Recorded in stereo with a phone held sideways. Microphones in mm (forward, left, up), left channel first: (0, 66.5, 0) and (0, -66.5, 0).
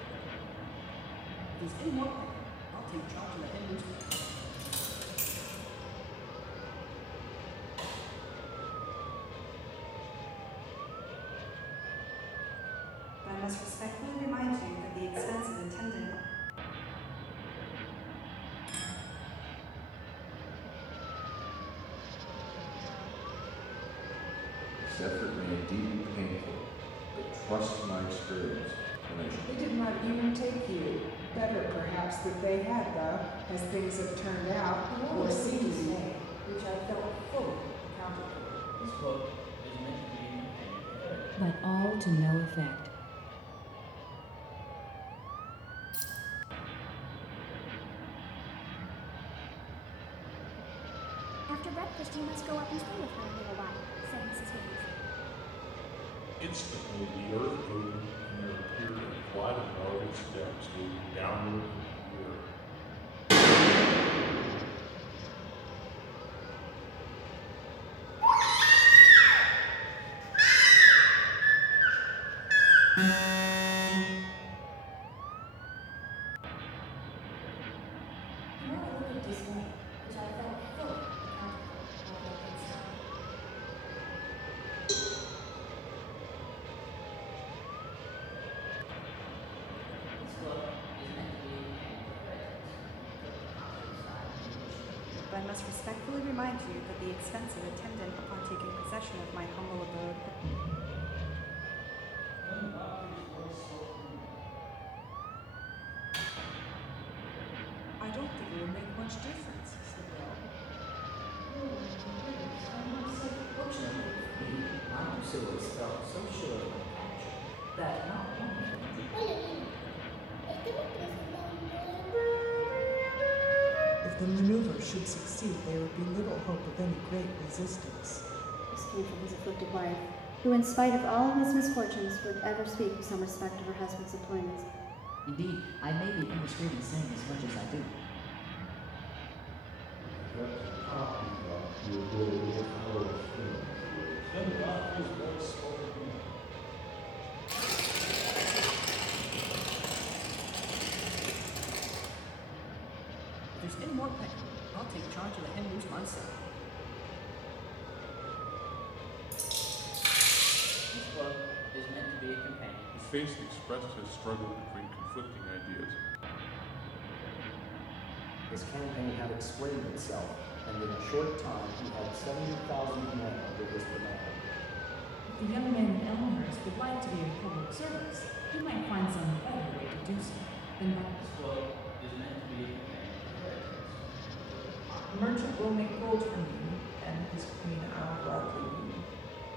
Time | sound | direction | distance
1.5 | a man speaking | 70° right (ahead or behind) | 0.9 m
4.0 | a dropped coin | 60° left (ahead or behind) | 0.9 m
7.8 | a snare drum | 50° right (ahead or behind) | 2.0 m
13.2 | a woman speaking | 15° right (ahead or behind) | 3 m
15.2 | tapping | 5° left (ahead or behind) | 4 m
18.7 | a clink | 5° right (ahead or behind) | 1.8 m
24.8 | a man speaking | 20° left (ahead or behind) | 1.8 m
29.5 | a woman speaking | 40° left (ahead or behind) | 1.6 m
34.9 | a woman speaking | 70° left (ahead or behind) | 1.2 m
38.8 | a man speaking | 70° left (ahead or behind) | 2.5 m
41.4 | a woman speaking | 55° left (ahead or behind) | 0.6 m
45.9 | keys jangling | 30° right (ahead or behind) | 0.6 m
51.5 | a woman speaking | 20° right (ahead or behind) | 0.5 m
56.4 | a man speaking | 55° left (ahead or behind) | 1.5 m
63.3 | a gunshot | 45° right (ahead or behind) | 1.8 m
68.2 | a baby crying | 55° left (ahead or behind) | 1.5 m
73.0 | an alarm | 20° right (ahead or behind) | 2 m
78.6 | a woman speaking | 30° right (ahead or behind) | 3.5 m
84.9 | a cowbell | 25° left (ahead or behind) | 1.0 m
90.2 | a man speaking | centre (ahead or behind) | 4 m
95.3 | a woman speaking | 10° right (ahead or behind) | 0.7 m
100.4 | a thud | 15° right (ahead or behind) | 2 m
102.4 | a man speaking | 10° left (ahead or behind) | 3 m
106.1 | a microwave | 65° left (ahead or behind) | 3.5 m
108.0 | a woman speaking | 40° left (ahead or behind) | 1.0 m
111.5 | a woman speaking | 75° left (ahead or behind) | 3 m
113.6 | a man speaking | 15° left (ahead or behind) | 4 m
119.1 | a child speaking | 45° left (ahead or behind) | 1.4 m
122.1 | a flute | 15° left (ahead or behind) | 1.0 m
124.0 | a woman speaking | 25° left (ahead or behind) | 0.7 m
128.7 | a woman speaking | 25° left (ahead or behind) | 0.6 m
135.3 | a man speaking | 5° left (ahead or behind) | 0.7 m
140.0 | a man speaking | 45° right (ahead or behind) | 3 m
144.3 | a man speaking | 75° left (ahead or behind) | 1.4 m
147.5 | tearing paper | 40° left (ahead or behind) | 0.7 m
153.6 | a man speaking | 15° left (ahead or behind) | 0.7 m
159.3 | a splash | 50° right (ahead or behind) | 2 m
160.9 | a man speaking | 20° left (ahead or behind) | 1.6 m
162.9 | a man speaking | 15° left (ahead or behind) | 0.9 m
168.5 | a man speaking | 25° left (ahead or behind) | 1.5 m
175.3 | a woman speaking | 80° left | 2.0 m
181.1 | a man speaking | 10° right (ahead or behind) | 3 m
185.1 | a woman speaking | 20° left (ahead or behind) | 2.5 m